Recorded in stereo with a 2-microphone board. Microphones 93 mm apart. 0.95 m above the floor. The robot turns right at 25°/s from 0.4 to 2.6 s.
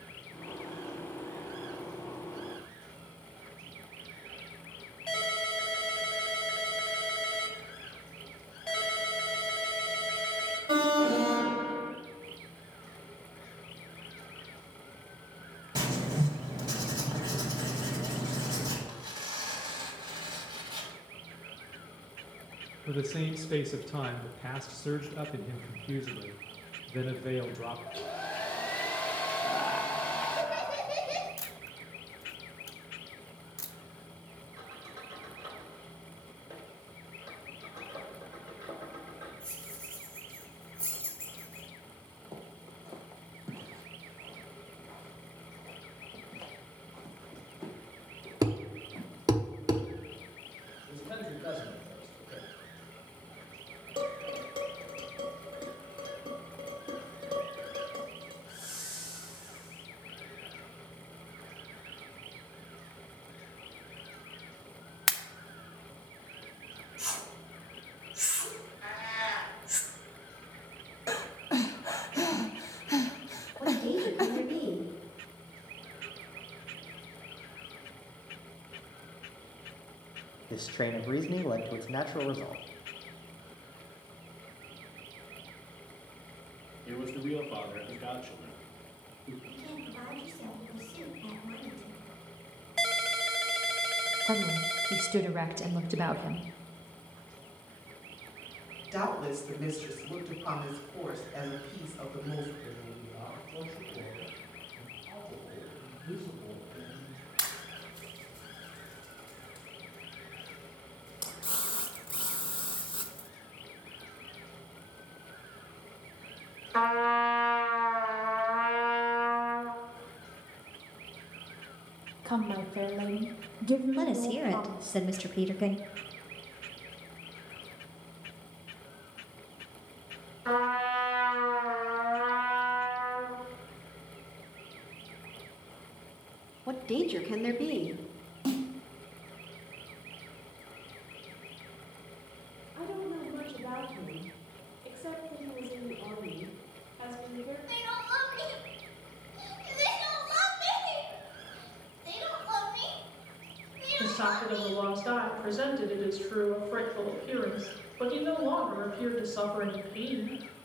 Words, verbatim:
For the same space of time, the past surged up in him confusedly. Then a veil dropped. This train of reasoning led to its natural result. Here was the real father of his godchildren. You can't provide yourself with a suit at Warrington. Suddenly, he stood erect and looked about him. Doubtless the mistress looked upon this horse as a piece of the most visible. Come, my fair lady, give me. Let us hear it, said Mister Peterkin. What danger can there be? I don't know much about him, except that he was in the army, has been very... They don't love me! They don't love me! They don't love me! They don't the socket of the lost eye presented, it is true, a frightful appearance, but he no longer appeared to suffer any pain.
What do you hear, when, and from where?
5.1 s a ringtone: 5° left (ahead or behind), 3 m
10.7 s an alarm: 75° right (ahead or behind), 1.9 m
15.8 s writing: 50° right (ahead or behind), 2.5 m
18.9 s tearing paper: 65° right (ahead or behind), 3 m
22.9 s a man speaking: centre (ahead or behind), 0.7 m
27.9 s a hair dryer: 15° left (ahead or behind), 0.9 m
29.4 s laughter: 10° left (ahead or behind), 0.6 m
31.4 s a camera shutter: 35° left (ahead or behind), 0.7 m
34.6 s a squeak: 35° right (ahead or behind), 2.5 m
39.4 s keys jangling: 10° left (ahead or behind), 4.5 m
42.3 s footsteps: 55° right (ahead or behind), 1.8 m; by 49.1 s 5° left (ahead or behind), 4 m
48.4 s a thud: 45° right (ahead or behind), 0.9 m
50.9 s a man speaking: 10° right (ahead or behind), 4.5 m
54.0 s dishes clattering: 55° right (ahead or behind), 1.7 m
58.5 s a whoosh: 5° right (ahead or behind), 2.5 m
65.1 s a pop: centre (ahead or behind), 0.7 m
67.0 s a whoosh: 5° right (ahead or behind), 1.6 m
68.8 s a cat meowing: 15° left (ahead or behind), 4.5 m
71.1 s breathing: 35° left (ahead or behind), 0.5 m
73.6 s a woman speaking: 20° left (ahead or behind), 4.5 m
80.5 s a man speaking: 50° left (ahead or behind), 0.6 m
86.9 s a man speaking: 10° left (ahead or behind), 1.5 m
89.5 s a woman speaking: 5° right (ahead or behind), 4 m
92.8 s a ringtone: 5° left (ahead or behind), 1.0 m
94.2 s a woman speaking: 25° right (ahead or behind), 0.9 m
98.9 s a woman speaking: centre (ahead or behind), 4.5 m
102.6 s a man speaking: 15° right (ahead or behind), 4 m
107.4 s a pop: 60° right (ahead or behind), 3 m
111.4 s a splash: 65° left (ahead or behind), 0.8 m
116.7 s a trumpet: 5° right (ahead or behind), 1.7 m
122.2 s a woman speaking: 55° right (ahead or behind), 0.9 m
124.0 s a woman speaking: 5° left (ahead or behind), 0.6 m
130.4 s a trumpet: 10° right (ahead or behind), 4 m
136.7 s a woman speaking: 10° left (ahead or behind), 1.0 m
138.4 s a snare drum: 70° right (ahead or behind), 1.7 m
142.8 s a woman speaking: 75° right (ahead or behind), 2.5 m
147.7 s crying: 35° right (ahead or behind), 2 m
154.0 s a woman speaking: 5° right (ahead or behind), 3.5 m